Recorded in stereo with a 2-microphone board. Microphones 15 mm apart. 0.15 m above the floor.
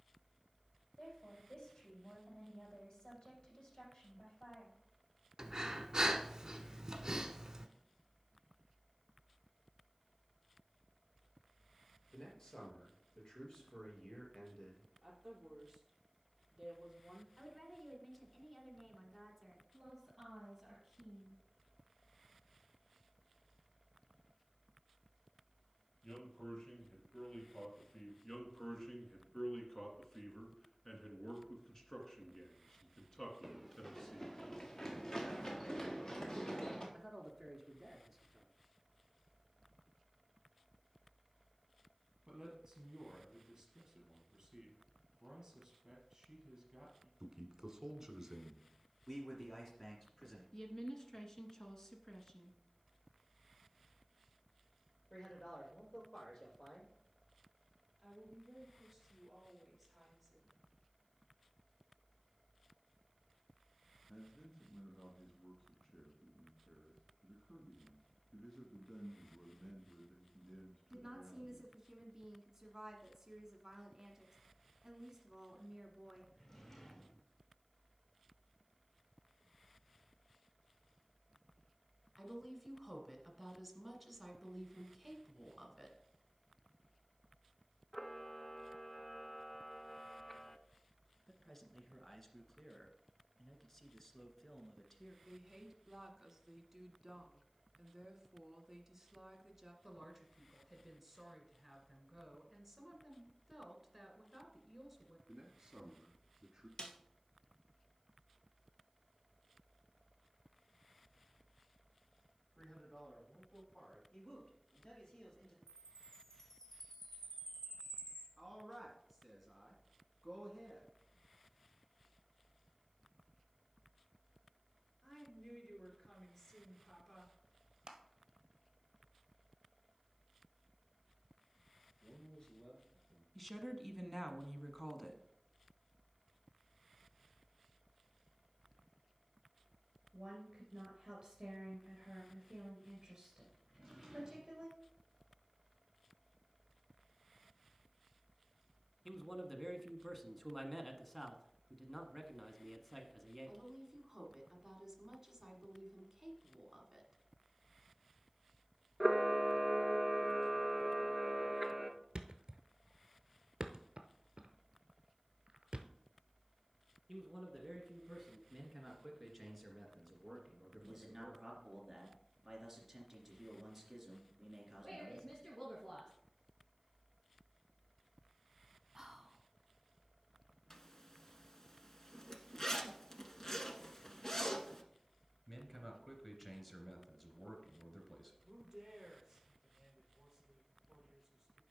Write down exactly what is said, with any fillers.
Therefore, this tree, more than any other, is subject to destruction by fire. The next summer, the truce for a year ended. At the worst, there was one. I would rather you had mentioned any other name on God's earth. Love's eyes are keen. Young Pershing had barely caught the fever. Young Pershing had barely caught the fever and had worked with construction gangs in Kentucky and Tennessee. I thought all the fairies were dead, Mister Thomas. But let Senora, the distressed one, proceed, for I suspect she has got to keep the soldiers in. We were the Ice Bank's prison. The administration chose suppression. Three hundred dollars won't go far, as you'll find. I will be very close to you always, Hyacinth. As Vincent went about his works of charity in Paris, it occurred to him to visit the dungeons where the men were condemned. It did not seem as if a human being could survive that series of violent antics, and least of all, a mere boy. I believe you hope it about as much as I believe him capable of it. But presently her eyes grew clearer, and I could see the slow film of a tear. They hate black as they do dung, and therefore they dislike the Jap. The larger people had been sorry to have them go, and some of them felt that without the eels would. The next summer, the truth. Three hundred dollars won't go far. He whooped and dug his heels into. All right, says I. Go ahead. I knew you were coming soon, Papa. One was left. He shuddered even now when he recalled it. One could not help staring at her and feeling interested. Particularly? He was one of the very few persons whom I met at the South who did not recognize me at sight as a Yankee. I believe you hope it about as much as I believe him capable of it. He was one of the very few persons. Men cannot quickly change their methods of working. Or is it not probable that, by thus attempting to heal one schism, we may cause... Where is Mister Wilberfloss? Men cannot quickly change their methods of working or their place. Who dares?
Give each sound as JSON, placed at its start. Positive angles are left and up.
{"t": 1.0, "sound": "a woman speaking", "side_deg": 60, "distance_m": 5.5}
{"t": 5.4, "sound": "breathing", "side_deg": -35, "distance_m": 1.0}
{"t": 12.1, "sound": "a man speaking", "side_deg": 60, "distance_m": 3.5}
{"t": 15.0, "sound": "a woman speaking", "side_deg": -20, "distance_m": 4.0}
{"t": 17.4, "sound": "a woman speaking", "side_deg": 15, "distance_m": 1.9}
{"t": 19.7, "sound": "a woman speaking", "side_deg": 5, "distance_m": 4.0}
{"t": 26.0, "sound": "a man speaking", "side_deg": 65, "distance_m": 3.0}
{"t": 28.2, "sound": "a man speaking", "side_deg": 45, "distance_m": 2.0}
{"t": 33.4, "sound": "running footsteps", "side_deg": -5, "distance_m": 0.9}
{"t": 36.9, "sound": "a man speaking", "side_deg": 5, "distance_m": 1.2}
{"t": 42.3, "sound": "a man speaking", "side_deg": -40, "distance_m": 4.0}
{"t": 47.2, "sound": "a man speaking", "side_deg": -25, "distance_m": 1.4}
{"t": 49.1, "sound": "a man speaking", "side_deg": 35, "distance_m": 2.0}
{"t": 50.5, "sound": "a woman speaking", "side_deg": 45, "distance_m": 1.5}
{"t": 55.1, "sound": "a man speaking", "side_deg": 70, "distance_m": 4.0}
{"t": 58.0, "sound": "a woman speaking", "side_deg": 0, "distance_m": 3.5}
{"t": 64.1, "sound": "a man speaking", "side_deg": 20, "distance_m": 1.8}
{"t": 70.9, "sound": "a woman speaking", "side_deg": -20, "distance_m": 1.1}
{"t": 76.3, "sound": "a drawer", "side_deg": 30, "distance_m": 5.0}
{"t": 82.2, "sound": "a woman speaking", "side_deg": 5, "distance_m": 1.7}
{"t": 87.9, "sound": "a camera shutter", "side_deg": 25, "distance_m": 0.6}
{"t": 91.3, "sound": "a man speaking", "side_deg": 25, "distance_m": 1.6}
{"t": 95.2, "sound": "a woman speaking", "side_deg": -15, "distance_m": 1.5}
{"t": 99.8, "sound": "a woman speaking", "side_deg": 5, "distance_m": 1.6}
{"t": 105.3, "sound": "a man speaking", "side_deg": -15, "distance_m": 1.3}
{"t": 106.8, "sound": "a snare drum", "side_deg": 70, "distance_m": 1.2}
{"t": 112.5, "sound": "a man speaking", "side_deg": 50, "distance_m": 5.5}
{"t": 114.1, "sound": "a man speaking", "side_deg": 65, "distance_m": 3.5}
{"t": 115.7, "sound": "a chime", "side_deg": 65, "distance_m": 5.0}
{"t": 118.4, "sound": "a man speaking", "side_deg": 0, "distance_m": 1.9}
{"t": 125.0, "sound": "a woman speaking", "side_deg": 35, "distance_m": 2.5}
{"t": 127.9, "sound": "crushing", "side_deg": -65, "distance_m": 1.2}
{"t": 132.0, "sound": "a man speaking", "side_deg": 55, "distance_m": 2.5}
{"t": 133.3, "sound": "a woman speaking", "side_deg": 15, "distance_m": 1.0}
{"t": 140.1, "sound": "a woman speaking", "side_deg": -40, "distance_m": 2.0}
{"t": 143.7, "sound": "a drawer", "side_deg": 5, "distance_m": 3.0}
{"t": 149.1, "sound": "a man speaking", "side_deg": 15, "distance_m": 1.0}
{"t": 153.5, "sound": "a woman speaking", "side_deg": -15, "distance_m": 1.7}
{"t": 159.0, "sound": "a camera shutter", "side_deg": -5, "distance_m": 0.8}
{"t": 162.2, "sound": "a thud", "side_deg": -70, "distance_m": 0.8}
{"t": 167.1, "sound": "a man speaking", "side_deg": 10, "distance_m": 1.4}
{"t": 168.5, "sound": "a man speaking", "side_deg": 5, "distance_m": 2.5}
{"t": 170.8, "sound": "a man speaking", "side_deg": -10, "distance_m": 3.0}
{"t": 174.8, "sound": "a woman speaking", "side_deg": 25, "distance_m": 2.0}
{"t": 178.9, "sound": "whispering", "side_deg": -25, "distance_m": 1.5}
{"t": 180.7, "sound": "a zipper", "side_deg": 40, "distance_m": 0.9}
{"t": 185.5, "sound": "a man speaking", "side_deg": 20, "distance_m": 2.5}
{"t": 188.4, "sound": "a man speaking", "side_deg": -30, "distance_m": 3.5}